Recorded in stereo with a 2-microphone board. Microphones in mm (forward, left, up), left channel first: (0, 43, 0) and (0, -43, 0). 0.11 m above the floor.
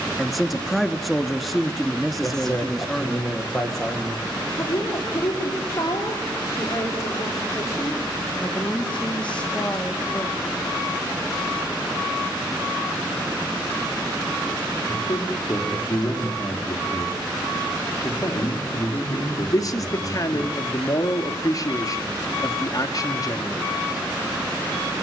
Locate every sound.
0.2 s a man speaking: centre (ahead or behind), 1.1 m
2.2 s a man speaking: 5° left (ahead or behind), 4 m
4.6 s a woman speaking: 40° left (ahead or behind), 8 m
8.4 s a woman speaking: 15° left (ahead or behind), 4.5 m
14.9 s a man speaking: 40° left (ahead or behind), 5 m
19.5 s a man speaking: 40° left (ahead or behind), 1.6 m